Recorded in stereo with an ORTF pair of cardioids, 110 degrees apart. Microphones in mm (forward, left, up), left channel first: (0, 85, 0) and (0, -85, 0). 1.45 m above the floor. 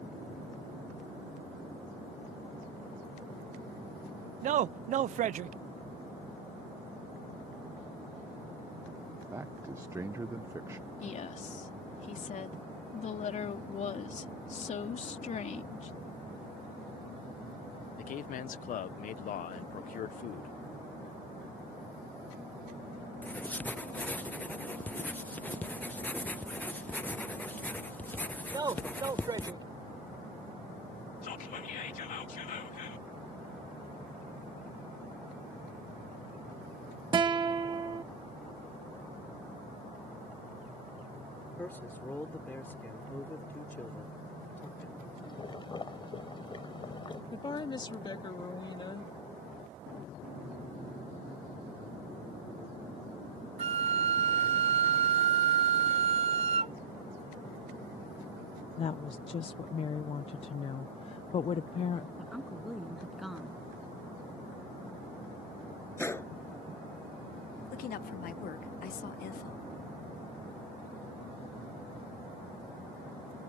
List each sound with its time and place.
4.4 s a man speaking: 50° right
9.3 s a man speaking: 15° right
11.0 s a woman speaking: 45° left
18.0 s a man speaking: 50° left
23.2 s writing: 10° left
28.5 s a man speaking: 25° right
31.2 s whispering: 55° left
37.1 s a guitar: 30° right
41.6 s a man speaking: 10° left
45.2 s boiling: 30° left
47.3 s a woman speaking: 30° left
53.6 s a flute: 35° right
58.8 s a woman speaking: 35° left
62.2 s a woman speaking: straight ahead
66.0 s a gunshot: 15° left
67.7 s a woman speaking: 60° left